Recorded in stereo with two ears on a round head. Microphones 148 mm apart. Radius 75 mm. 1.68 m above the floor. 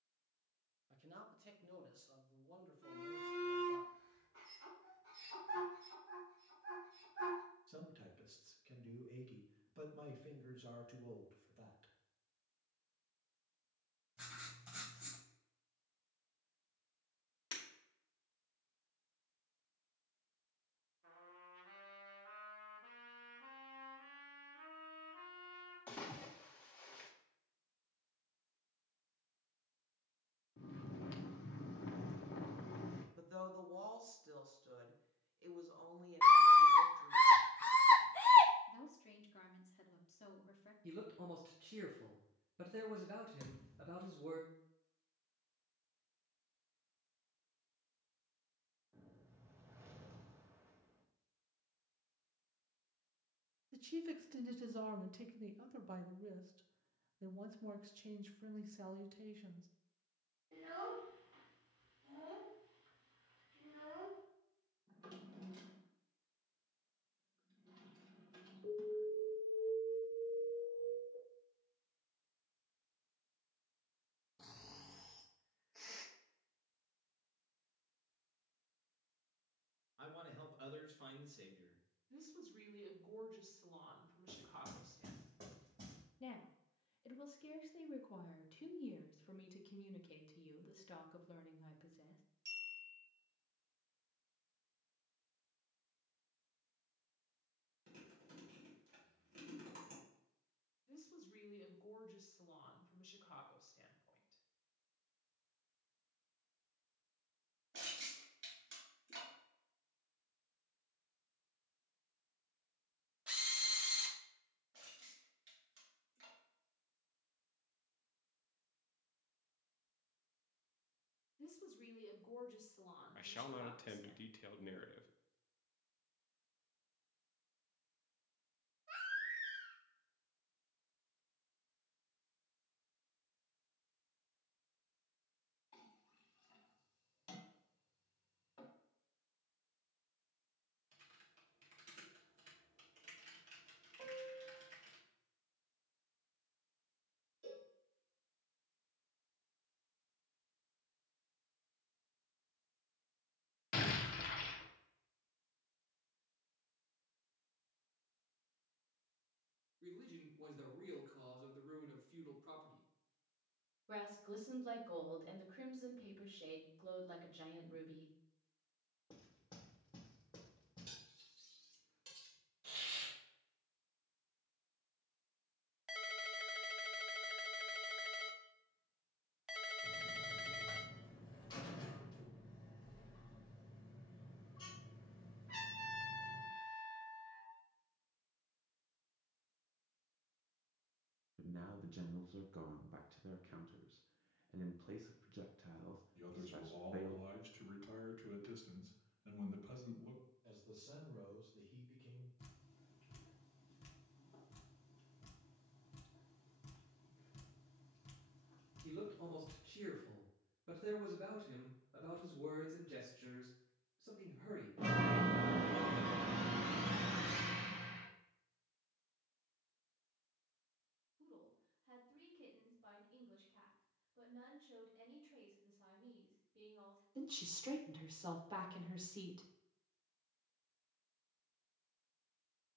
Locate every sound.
0.9 s a man speaking: 35° right (ahead or behind), 0.6 m; by 3.8 s 85° right, 3 m
2.8 s a shout: 80° right, 2.5 m
7.7 s a man speaking: 55° right (ahead or behind), 2 m
14.2 s writing: 5° right (ahead or behind), 1.2 m
17.5 s breaking glass: 25° left (ahead or behind), 1.3 m
21.0 s a trumpet: 65° right (ahead or behind), 1.8 m
25.9 s a splash: 10° left (ahead or behind), 1.3 m
30.6 s snoring: 65° left (ahead or behind), 0.7 m
33.2 s a woman speaking: 75° right (ahead or behind), 1.0 m
36.2 s a scream: 10° left (ahead or behind), 0.6 m
38.7 s a woman speaking: 40° left (ahead or behind), 0.9 m
40.8 s a man speaking: 55° right (ahead or behind), 0.9 m
43.4 s a thud: 20° right (ahead or behind), 1.0 m
48.9 s a whoosh: 15° right (ahead or behind), 0.6 m
53.7 s a woman speaking: 50° right (ahead or behind), 0.7 m
60.5 s a child speaking: 45° right (ahead or behind), 2 m
64.9 s a drawer: 25° right (ahead or behind), 0.9 m
68.6 s an alarm: 75° right (ahead or behind), 1.7 m
74.4 s snoring: centre (ahead or behind), 0.6 m
80.0 s a man speaking: 70° right (ahead or behind), 1.4 m
82.1 s a woman speaking: 70° right (ahead or behind), 2 m
84.3 s knocking: 60° right (ahead or behind), 2.5 m
86.2 s a woman speaking: 35° left (ahead or behind), 0.7 m
92.5 s a clink: 70° right (ahead or behind), 2.5 m
97.9 s chewing: 50° right (ahead or behind), 2.5 m
100.9 s a woman speaking: 45° left (ahead or behind), 1.2 m
107.7 s crushing: 75° right (ahead or behind), 3 m
113.3 s a drill: 5° right (ahead or behind), 0.8 m
114.7 s crushing: 90° right, 2.5 m
121.4 s a woman speaking: 45° left (ahead or behind), 1.1 m
123.2 s a man speaking: 55° left (ahead or behind), 0.6 m
128.9 s a baby crying: 55° right (ahead or behind), 1.7 m
135.7 s a clink: 30° left (ahead or behind), 1.5 m
140.9 s typing on a keyboard: 45° right (ahead or behind), 1.1 m
144.0 s a piano: 25° right (ahead or behind), 1.6 m
147.4 s a cowbell: 75° right (ahead or behind), 2.5 m
153.7 s an explosion: 55° left (ahead or behind), 0.8 m
159.8 s a man speaking: 75° right (ahead or behind), 2 m
163.9 s a woman speaking: 65° right (ahead or behind), 2.5 m
169.1 s knocking: 25° left (ahead or behind), 1.2 m
170.9 s cutlery clinking: 50° right (ahead or behind), 2 m
172.6 s a hiss: 60° right (ahead or behind), 2.5 m
175.9 s a ringtone: 5° right (ahead or behind), 0.5 m
179.8 s a buzzer: 30° left (ahead or behind), 1.1 m
185.5 s a trumpet: 60° right (ahead or behind), 2.5 m
191.4 s a man speaking: 75° right (ahead or behind), 0.5 m
196.2 s a man speaking: 75° right (ahead or behind), 2.5 m
200.4 s a man speaking: 55° right (ahead or behind), 2.0 m
202.4 s dripping: 40° left (ahead or behind), 0.9 m
208.8 s a man speaking: 70° right (ahead or behind), 1.9 m
214.8 s a chime: 40° right (ahead or behind), 1.1 m
221.2 s a woman speaking: 65° right (ahead or behind), 2.5 m
227.2 s a woman speaking: 25° right (ahead or behind), 1.1 m